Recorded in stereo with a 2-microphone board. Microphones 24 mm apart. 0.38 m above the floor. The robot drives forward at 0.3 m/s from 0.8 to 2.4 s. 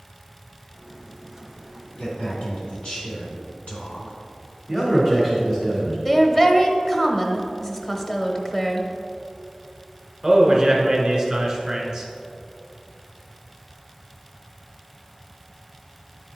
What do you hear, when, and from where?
2.0 s a man speaking: 70° left (ahead or behind), 2.5 m
4.7 s a man speaking: 10° left (ahead or behind), 1.8 m
6.0 s a woman speaking: 15° left (ahead or behind), 0.9 m
10.2 s a man speaking: 25° right (ahead or behind), 1.3 m